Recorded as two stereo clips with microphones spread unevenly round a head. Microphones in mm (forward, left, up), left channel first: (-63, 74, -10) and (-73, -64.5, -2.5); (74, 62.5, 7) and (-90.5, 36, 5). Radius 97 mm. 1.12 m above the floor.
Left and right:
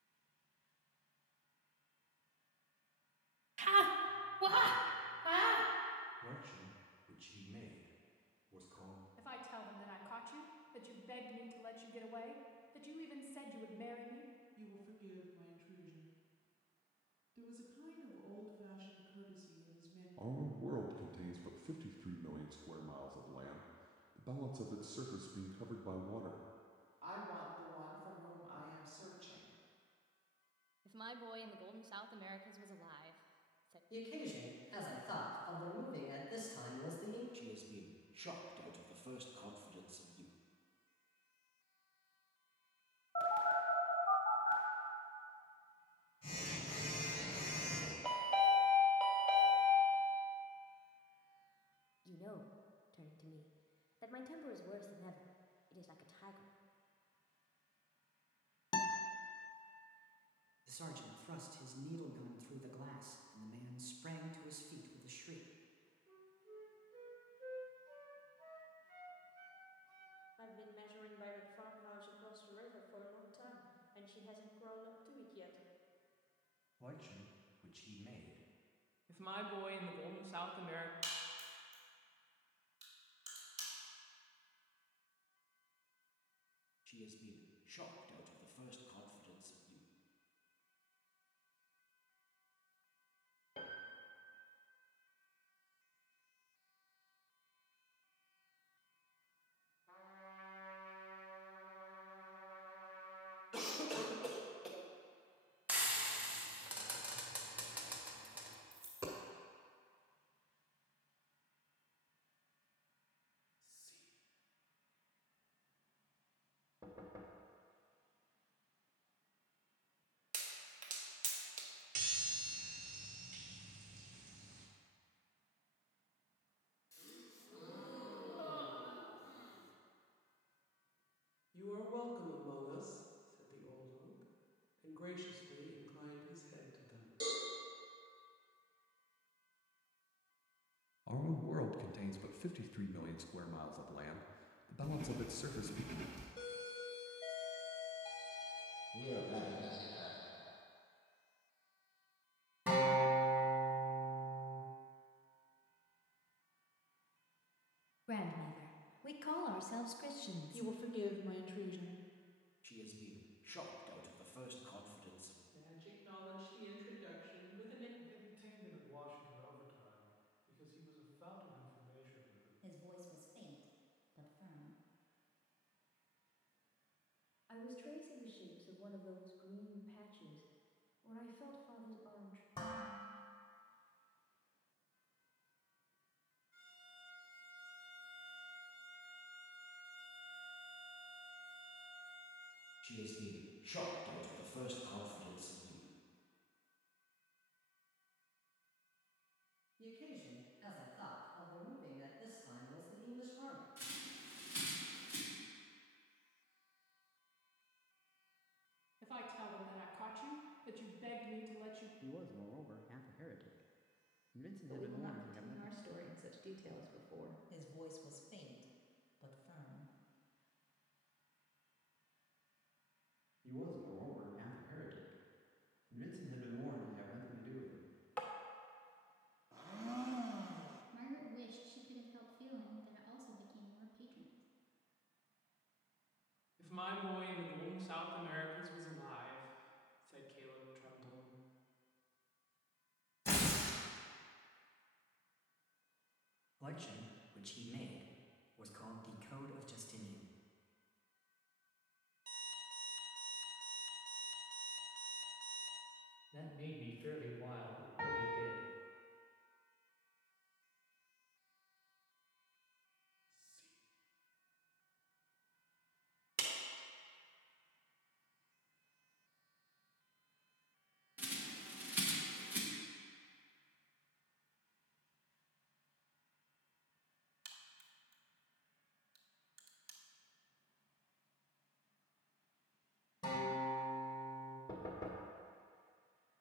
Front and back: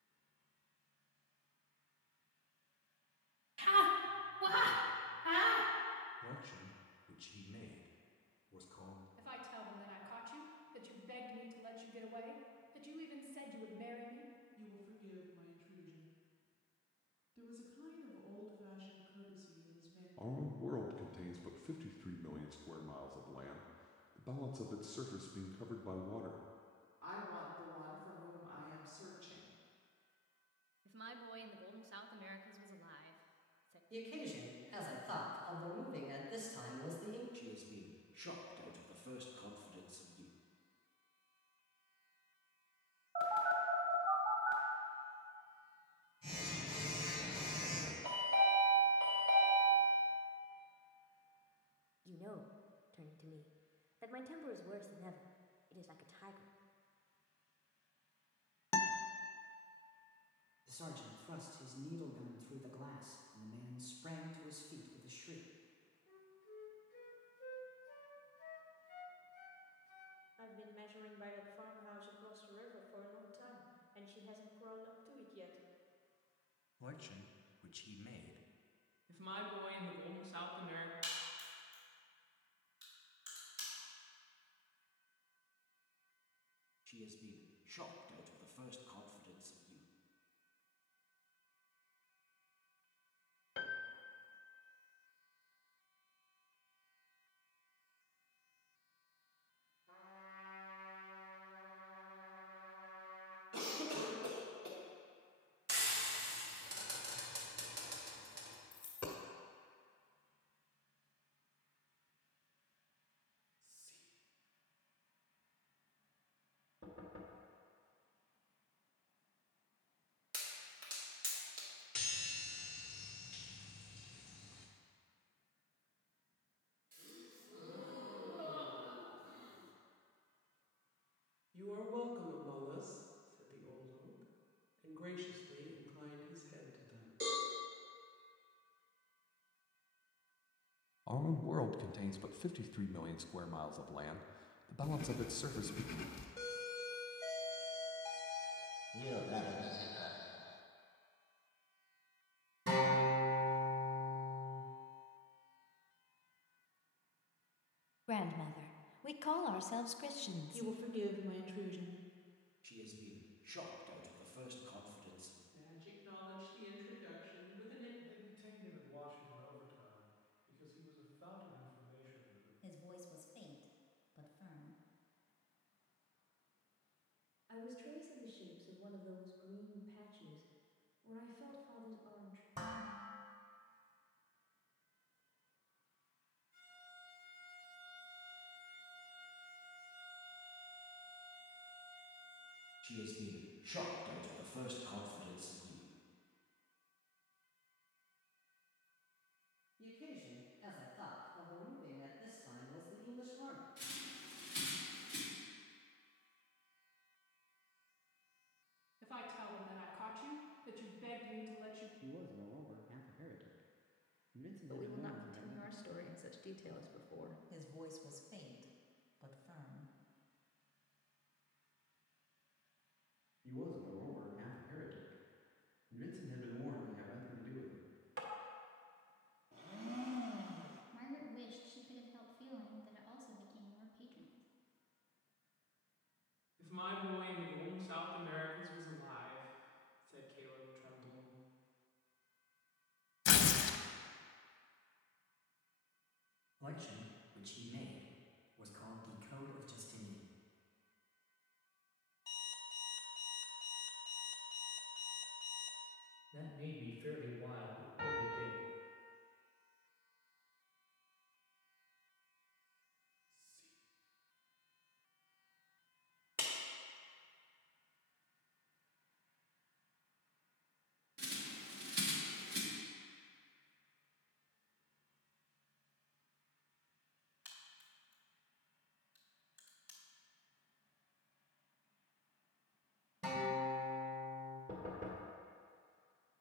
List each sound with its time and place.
3.6 s a scream: 115° right, 0.6 m; by 5.7 s 155° right, 1.7 m
6.2 s a man speaking: 45° right, 0.8 m
9.2 s a woman speaking: 160° left, 1.3 m
14.6 s a woman speaking: 110° right, 1.9 m
20.2 s a man speaking: 85° right, 0.5 m
27.0 s a woman speaking: 140° right, 2.5 m
30.9 s a woman speaking: 155° right, 0.5 m
33.9 s a man speaking: 145° left, 2.5 m
37.3 s a man speaking: 140° right, 1.3 m
43.1 s a phone buzzing: 135° left, 2.5 m
48.0 s a chime: 170° left, 1.7 m
52.0 s a woman speaking: 125° left, 0.6 m
58.7 s a guitar: 70° left, 0.5 m
60.7 s a man speaking: 100° right, 1.0 m
66.1 s a flute: 30° right, 0.9 m
70.4 s a woman speaking: 140° left, 1.4 m
76.8 s a man speaking: 5° right, 0.7 m
79.1 s a woman speaking: 170° right, 1.1 m
81.0 s a crack: 130° right, 2.5 m
86.9 s a man speaking: 115° left, 1.2 m
93.6 s a piano: 20° left, 0.5 m
99.9 s a trumpet: 160° left, 1.6 m
103.5 s a cough: straight behind, 1.9 m
105.7 s frying: 175° right, 1.2 m
108.7 s a dropped coin: 60° right, 1.1 m
113.6 s whispering: 150° left, 1.6 m
116.8 s knocking: 160° right, 1.2 m
120.3 s a pop: 120° right, 1.1 m
122.0 s a chime: 75° right, 0.8 m
126.9 s a gasp: 155° left, 1.2 m
131.5 s a woman speaking: 145° left, 2.0 m
137.2 s a cowbell: 150° right, 3 m
141.1 s a man speaking: 75° left, 0.6 m
144.8 s writing: 40° right, 0.5 m
146.4 s a doorbell: 70° left, 0.7 m
152.7 s a guitar: 175° right, 3 m
158.1 s a woman speaking: 60° left, 0.5 m
160.5 s a woman speaking: 140° left, 1.1 m
162.6 s a man speaking: 160° left, 1.3 m
165.5 s a woman speaking: 140° right, 3.5 m
168.0 s a man speaking: 170° right, 3 m
172.6 s a woman speaking: 40° right, 1.0 m
177.5 s a woman speaking: 165° left, 1.7 m
182.6 s dishes clattering: 145° left, 2 m
186.5 s a violin: 170° left, 2.5 m
192.8 s a man speaking: 130° left, 1.5 m
199.8 s a man speaking: 110° right, 2.5 m
203.8 s a bird: 165° right, 3 m
209.0 s a woman speaking: 140° right, 1.5 m
212.0 s a man speaking: 170° left, 0.6 m
214.7 s a woman speaking: 40° right, 0.7 m
217.5 s a woman speaking: 120° left, 1.3 m
223.4 s a man speaking: 120° right, 2 m
228.2 s tapping: 165° left, 1.0 m
229.5 s a blender: 145° right, 0.7 m
230.9 s a woman speaking: 90° right, 1.2 m
236.6 s a woman speaking: 175° left, 2.5 m
243.2 s tearing paper: 10° left, 0.6 m
246.6 s a man speaking: 170° left, 1.8 m
252.3 s an alarm clock: 65° right, 0.7 m
256.3 s a man speaking: 165° left, 3 m
258.0 s a piano: 165° right, 2 m
263.3 s whispering: straight behind, 1.0 m
266.4 s a clap: 90° right, 1.0 m
271.2 s a bird: 170° right, 1.5 m
277.4 s a crack: 90° right, 0.8 m
283.2 s a guitar: 145° left, 3 m
284.7 s knocking: 150° left, 1.6 m